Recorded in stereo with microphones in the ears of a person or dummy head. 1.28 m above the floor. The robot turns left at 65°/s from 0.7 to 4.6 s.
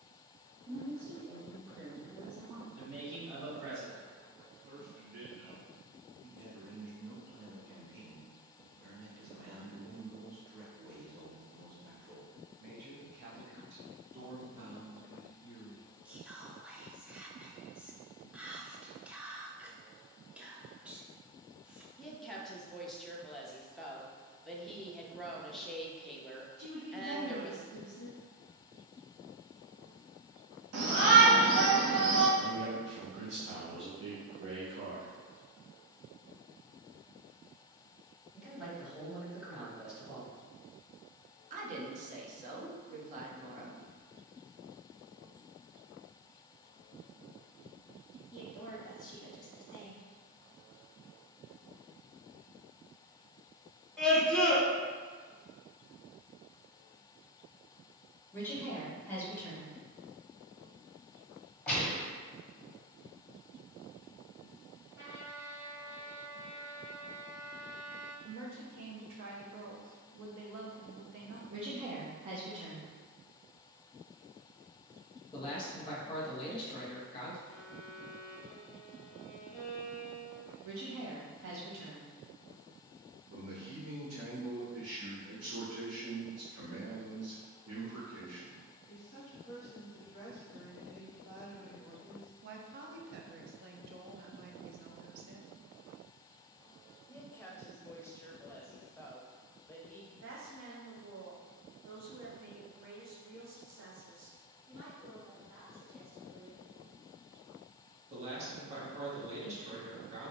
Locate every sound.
0.7 s a woman speaking: 45° right, 0.7 m; by 2.6 s 175° right, 0.7 m
2.8 s a man speaking: 40° left, 1.9 m; by 4.0 s 40° right, 1.9 m
4.6 s a man speaking: 75° right (ahead or behind), 1.4 m
6.2 s a man speaking: 50° right (ahead or behind), 1.5 m
12.6 s a man speaking: 70° right (ahead or behind), 0.8 m
14.1 s a man speaking: 10° right (ahead or behind), 1.5 m
16.1 s whispering: 5° right (ahead or behind), 0.6 m
22.0 s a woman speaking: 5° left (ahead or behind), 0.6 m
26.6 s a woman speaking: 65° right (ahead or behind), 0.9 m
30.7 s a shout: 80° right, 1.0 m
32.4 s a man speaking: 85° right, 0.8 m
38.3 s a man speaking: centre (ahead or behind), 1.5 m
41.5 s a woman speaking: 40° right (ahead or behind), 0.9 m
48.3 s a woman speaking: 30° left (ahead or behind), 1.4 m
54.0 s a scream: 10° left (ahead or behind), 1.1 m
58.3 s a woman speaking: 20° left (ahead or behind), 1.7 m
61.7 s a gunshot: 15° left (ahead or behind), 1.8 m
65.0 s a trumpet: 10° right (ahead or behind), 0.9 m
68.2 s a woman speaking: 65° right (ahead or behind), 0.7 m
71.5 s a woman speaking: 30° right (ahead or behind), 0.7 m
75.3 s a man speaking: 35° left (ahead or behind), 1.3 m
77.5 s a violin: 25° left (ahead or behind), 1.8 m
80.6 s a woman speaking: 75° right (ahead or behind), 1.0 m
83.3 s a man speaking: 65° right (ahead or behind), 1.0 m
88.9 s a woman speaking: 40° left (ahead or behind), 0.8 m
92.4 s a woman speaking: 55° right (ahead or behind), 0.6 m
97.1 s a woman speaking: 10° left (ahead or behind), 0.5 m
100.1 s a woman speaking: 65° right (ahead or behind), 0.9 m
104.7 s a woman speaking: 45° right (ahead or behind), 1.8 m
108.1 s a man speaking: 30° right (ahead or behind), 1.6 m